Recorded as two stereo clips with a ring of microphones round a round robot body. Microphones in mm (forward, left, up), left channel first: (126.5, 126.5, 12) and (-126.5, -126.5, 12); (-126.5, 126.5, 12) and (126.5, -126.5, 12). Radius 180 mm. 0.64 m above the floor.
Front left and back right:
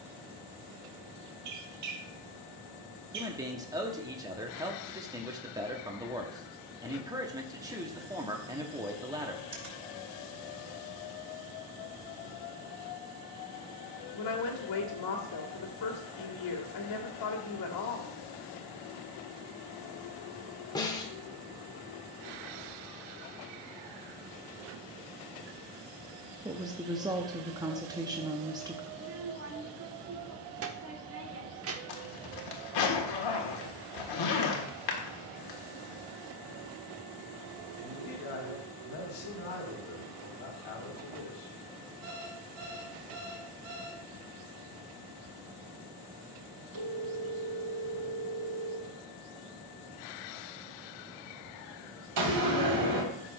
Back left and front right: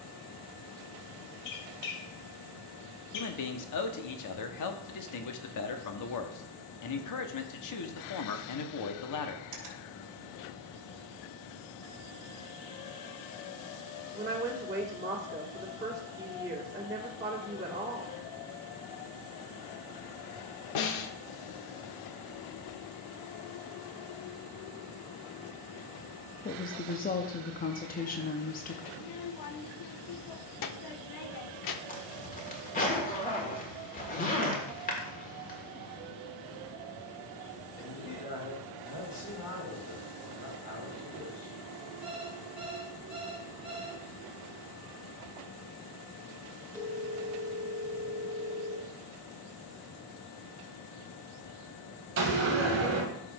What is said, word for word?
Human beings owe to each other help to distinguish the better from the worse, and encouragement to choose the former and avoid the latter. When I went away to Moscow for the first few years, I never thought of you at all. What was the result of the consultation on Mister Indeed, I have not seen either of them for a count of years.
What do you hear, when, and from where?
1.4 s a squeak: straight behind, 1.2 m
3.1 s a man speaking: 145° left, 1.0 m
9.5 s a finger snap: 80° right, 4 m
14.1 s a woman speaking: 35° left, 1.5 m
20.8 s a snare drum: 125° left, 1.0 m
26.4 s a woman speaking: 160° left, 0.7 m
28.9 s a child speaking: 170° left, 0.9 m
31.9 s a zipper: 70° left, 1.7 m
37.8 s a man speaking: 95° left, 2.5 m
42.0 s an alarm clock: 130° right, 4.5 m
46.7 s a phone ringing: 140° right, 5.5 m
52.2 s a door slam: 100° right, 2.5 m